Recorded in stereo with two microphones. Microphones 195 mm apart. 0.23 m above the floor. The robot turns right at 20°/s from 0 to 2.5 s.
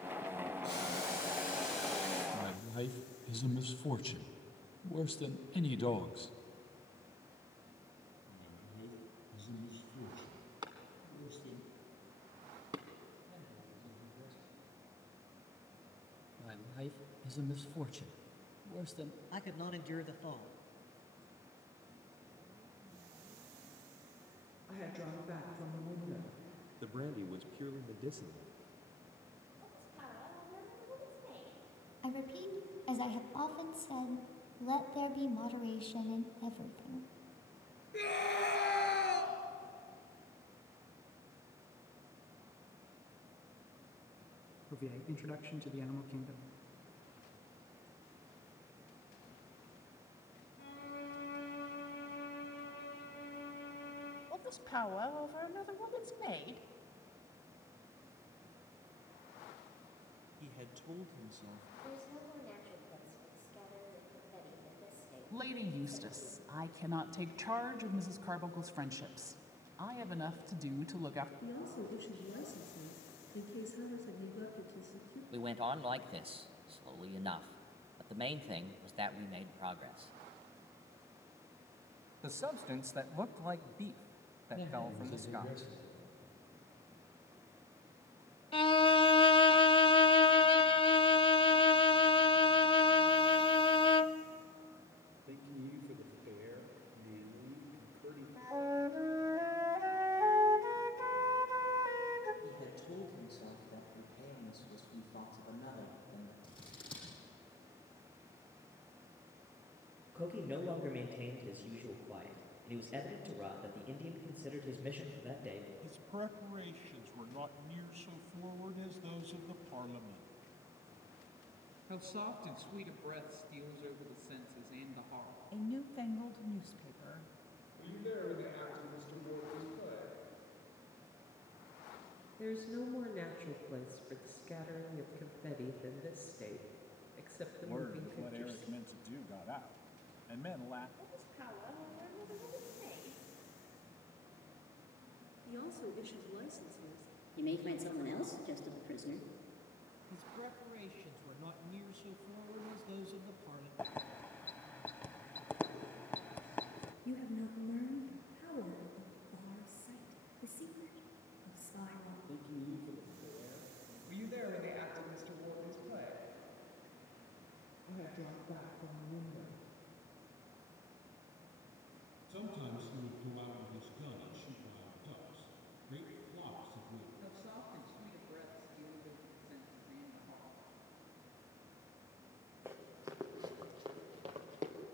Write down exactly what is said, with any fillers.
My life is a misfortune, worse than any dog's. My life is a misfortune, worse than... My life is a misfortune, worse than... I could not endure the thought. I had drawn back from the window. The brandy was purely medicinal. I repeat, as I have often said, let there be moderation in everything. Rovia, Introduction to the Animal Kingdom. Will this powwow over another woman's maid? He had told himself. There's no more natural threats with scatter and confetti than this state. Lady Eustace, I cannot take charge of Missus Carbuncle's friendships. I have enough to do to look after. He also issued licenses in case hunters had neglected to secure. We went on like this, slowly enough. But the main thing was that we made progress. The substance that looked like beef that yeah, fell from the sky. Koki no longer maintained his usual quiet, and it was evident to Rod that the Indian considered his mission for that day. His preparations were not near so forward as those of the Parliament. How soft and sweet a breath steals over the senses and the heart. A newfangled newspaper. Were you there when they acted Mister Morgan's play? There is no more natural place for the scattering of confetti than this state, except the Word moving pictures. What Eric meant to do got out. And men laughed. What was powwow over another woman's maid? He also issued licenses. You may find someone else suggested the prisoner. His preparations were not near so forward as those of the Parliament. You have not learned the power of far sight, the secret of spiral. Thank you for the prayer. Were you there when they acted Mister Wharton's play? I had dropped back from the window. Sometimes he would go out with his gun and shoot wild ducks. Great flocks of wood. How soft and sweet a breath steals over the senses and the heart.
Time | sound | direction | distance
0.6 | boiling | 120° left | 7 m
2.3 | a man speaking | 30° left (ahead or behind) | 1.0 m
8.3 | a man speaking | 75° left (ahead or behind) | 5.5 m
10.6 | a clap | 25° right (ahead or behind) | 1.7 m
13.3 | a man speaking | 25° right (ahead or behind) | 7 m
16.4 | a man speaking | centre (ahead or behind) | 1.0 m
19.3 | a man speaking | 45° left (ahead or behind) | 1.4 m
24.7 | a woman speaking | centre (ahead or behind) | 4 m
26.8 | a man speaking | 30° right (ahead or behind) | 2 m
29.6 | a woman speaking | 10° right (ahead or behind) | 9.5 m
32.0 | a woman speaking | 30° left (ahead or behind) | 1.8 m
37.9 | a scream | 65° left (ahead or behind) | 4 m
44.7 | a man speaking | 10° left (ahead or behind) | 2.5 m
50.6 | a violin | 75° left (ahead or behind) | 7.5 m
54.3 | a woman speaking | 20° left (ahead or behind) | 1.0 m
60.4 | a man speaking | 40° right (ahead or behind) | 2.0 m
61.8 | a woman speaking | 10° left (ahead or behind) | 8 m
65.3 | a woman speaking | 20° right (ahead or behind) | 1.5 m
71.4 | a woman speaking | 70° left (ahead or behind) | 6 m
75.3 | a man speaking | 30° right (ahead or behind) | 1.0 m
82.2 | a man speaking | 15° right (ahead or behind) | 0.9 m
84.5 | a man speaking | 50° left (ahead or behind) | 6.5 m
88.5 | a violin | 25° left (ahead or behind) | 0.6 m
95.3 | a man speaking | 70° right (ahead or behind) | 5 m
98.4 | a flute | 15° right (ahead or behind) | 1.4 m
102.4 | a man speaking | 55° left (ahead or behind) | 8.5 m
106.4 | scissors | 25° left (ahead or behind) | 7.5 m
110.1 | a man speaking | 10° right (ahead or behind) | 5.5 m
115.8 | a man speaking | 35° right (ahead or behind) | 1.3 m
121.9 | a woman speaking | 50° right (ahead or behind) | 2.5 m
125.5 | a woman speaking | 25° left (ahead or behind) | 1.1 m
127.8 | a woman speaking | 80° left | 7.5 m
132.4 | a woman speaking | 10° left (ahead or behind) | 3.5 m
137.6 | a man speaking | 10° left (ahead or behind) | 0.9 m
141.0 | a woman speaking | 15° right (ahead or behind) | 4.5 m
145.5 | a woman speaking | 60° left (ahead or behind) | 3 m
147.4 | a woman speaking | 75° left (ahead or behind) | 4.5 m
150.1 | a man speaking | 40° right (ahead or behind) | 2 m
153.8 | keys jangling | 10° left (ahead or behind) | 0.9 m
157.1 | a woman speaking | 65° left (ahead or behind) | 5.5 m
162.3 | a man speaking | 35° left (ahead or behind) | 8.5 m
164.1 | a woman speaking | 75° right (ahead or behind) | 6.5 m
167.9 | a woman speaking | 55° left (ahead or behind) | 5.5 m
172.3 | a man speaking | 75° right (ahead or behind) | 6.5 m
177.2 | a woman speaking | 65° right (ahead or behind) | 4 m
182.7 | running footsteps | 15° right (ahead or behind) | 4.5 m